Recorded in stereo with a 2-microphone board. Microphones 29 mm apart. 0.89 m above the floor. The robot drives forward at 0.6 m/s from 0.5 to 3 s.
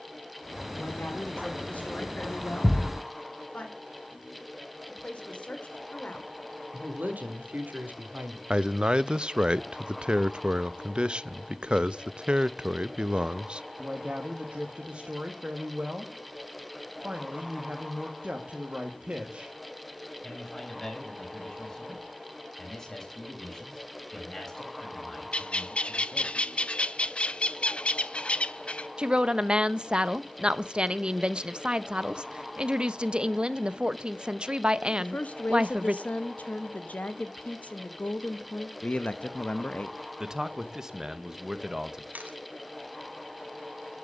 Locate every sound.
0.8 s a man speaking: 75° left (ahead or behind), 3.5 m; by 3.6 s 60° left (ahead or behind), 4 m
2.6 s a thud: 30° right (ahead or behind), 0.8 m
4.9 s a woman speaking: 50° left (ahead or behind), 2.5 m
6.7 s a man speaking: 80° right, 1.9 m
8.5 s a man speaking: 35° right (ahead or behind), 0.5 m
13.8 s a man speaking: 40° right (ahead or behind), 1.7 m
20.2 s a man speaking: 15° left (ahead or behind), 5.5 m
25.3 s a bird: 45° left (ahead or behind), 0.7 m
29.0 s a woman speaking: 35° right (ahead or behind), 0.7 m
35.0 s a woman speaking: 60° left (ahead or behind), 1.2 m
38.8 s a man speaking: 45° left (ahead or behind), 0.8 m
40.2 s a man speaking: 20° right (ahead or behind), 0.9 m
42.1 s a camera shutter: 75° right (ahead or behind), 2.5 m